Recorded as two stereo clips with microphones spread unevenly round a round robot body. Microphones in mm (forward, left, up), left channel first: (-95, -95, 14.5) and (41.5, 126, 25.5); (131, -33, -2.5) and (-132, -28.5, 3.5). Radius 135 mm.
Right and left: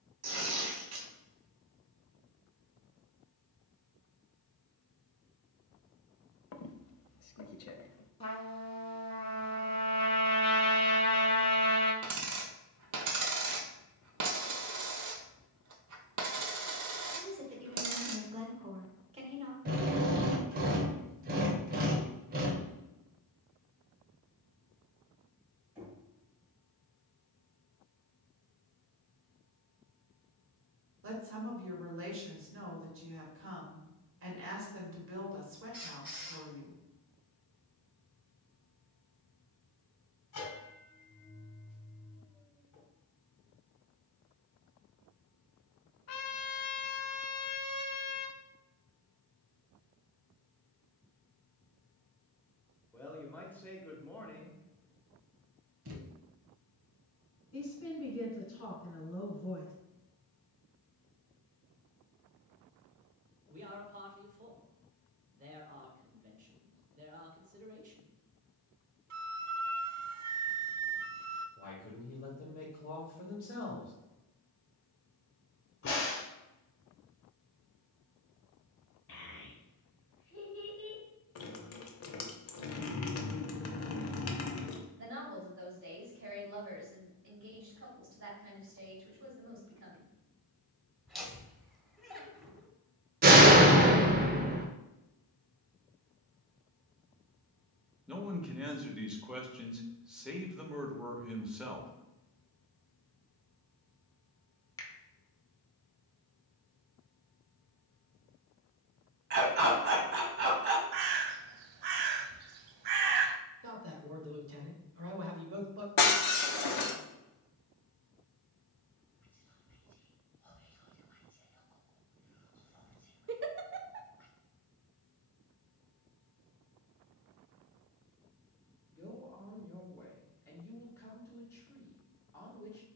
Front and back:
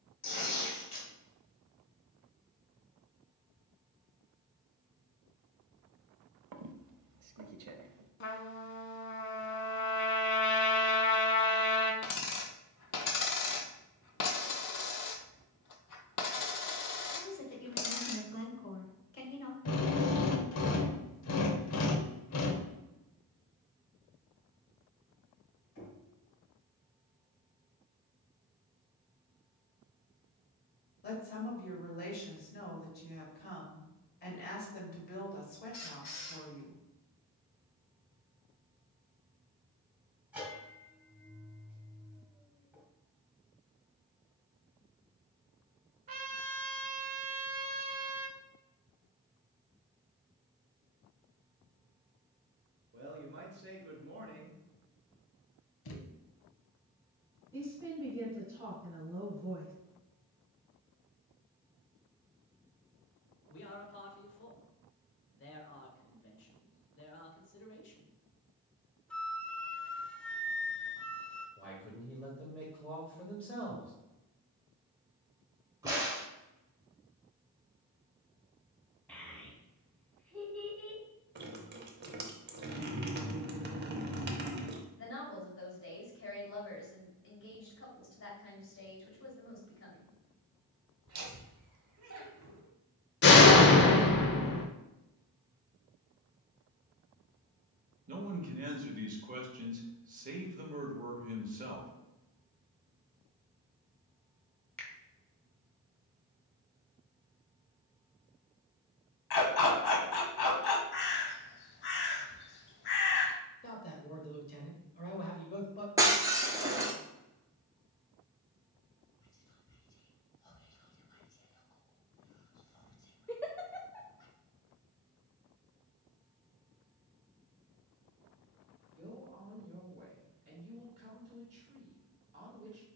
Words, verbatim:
Squeaky chair. Why is it that you bring him in with Glencore? Can he not? Let some of your relations know that you have come, and ask them to build a sweat house for you. Well, you might say good morning. These men began to talk in a low voice. We are a party of four. There are conventions. There are considerations. Why couldn't he let them make cloth for themselves? The novels of those days carried lovers and engaged couples to that kind of stage which was the most becoming. No one can answer these questions save the murderer himself. Stop that, Ward the Lieutenant, or I will have you both but... Go on your way, and you will come to a tree, on which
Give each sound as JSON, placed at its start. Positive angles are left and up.
{"t": 0.2, "sound": "tearing paper", "azimuth_deg": 55, "distance_m": 1.9}
{"t": 6.5, "sound": "a squeak", "azimuth_deg": -160, "distance_m": 0.5}
{"t": 8.2, "sound": "a trumpet", "azimuth_deg": -50, "distance_m": 0.8}
{"t": 12.0, "sound": "a dropped coin", "azimuth_deg": 25, "distance_m": 0.7}
{"t": 17.2, "sound": "a woman speaking", "azimuth_deg": 5, "distance_m": 1.2}
{"t": 19.6, "sound": "a drill", "azimuth_deg": 5, "distance_m": 0.7}
{"t": 25.8, "sound": "knocking", "azimuth_deg": -20, "distance_m": 2.0}
{"t": 31.0, "sound": "a woman speaking", "azimuth_deg": 40, "distance_m": 1.5}
{"t": 35.7, "sound": "a squeak", "azimuth_deg": -25, "distance_m": 2.0}
{"t": 40.3, "sound": "a bell", "azimuth_deg": -95, "distance_m": 1.5}
{"t": 46.1, "sound": "a trumpet", "azimuth_deg": -120, "distance_m": 0.8}
{"t": 52.9, "sound": "a man speaking", "azimuth_deg": 160, "distance_m": 1.3}
{"t": 55.9, "sound": "a thud", "azimuth_deg": 15, "distance_m": 0.8}
{"t": 57.5, "sound": "a woman speaking", "azimuth_deg": -105, "distance_m": 2.0}
{"t": 63.5, "sound": "a man speaking", "azimuth_deg": 5, "distance_m": 1.0}
{"t": 69.1, "sound": "a flute", "azimuth_deg": 85, "distance_m": 0.5}
{"t": 71.6, "sound": "a man speaking", "azimuth_deg": -85, "distance_m": 1.3}
{"t": 75.8, "sound": "a crack", "azimuth_deg": -105, "distance_m": 1.5}
{"t": 79.1, "sound": "a child speaking", "azimuth_deg": -85, "distance_m": 2.0}
{"t": 81.3, "sound": "dripping", "azimuth_deg": -135, "distance_m": 0.8}
{"t": 85.0, "sound": "a woman speaking", "azimuth_deg": 25, "distance_m": 2.0}
{"t": 91.1, "sound": "laughter", "azimuth_deg": 150, "distance_m": 1.4}
{"t": 93.2, "sound": "a door slam", "azimuth_deg": 15, "distance_m": 0.7}
{"t": 98.1, "sound": "a man speaking", "azimuth_deg": 145, "distance_m": 0.9}
{"t": 104.8, "sound": "a finger snap", "azimuth_deg": -75, "distance_m": 0.8}
{"t": 109.3, "sound": "a dog barking", "azimuth_deg": 5, "distance_m": 1.2}
{"t": 110.9, "sound": "a bird", "azimuth_deg": 50, "distance_m": 0.5}
{"t": 113.6, "sound": "a man speaking", "azimuth_deg": 45, "distance_m": 1.2}
{"t": 116.0, "sound": "breaking glass", "azimuth_deg": -105, "distance_m": 1.0}
{"t": 119.2, "sound": "whispering", "azimuth_deg": -50, "distance_m": 0.9}
{"t": 123.3, "sound": "a giggle", "azimuth_deg": 80, "distance_m": 0.5}
{"t": 128.9, "sound": "a man speaking", "azimuth_deg": 180, "distance_m": 1.4}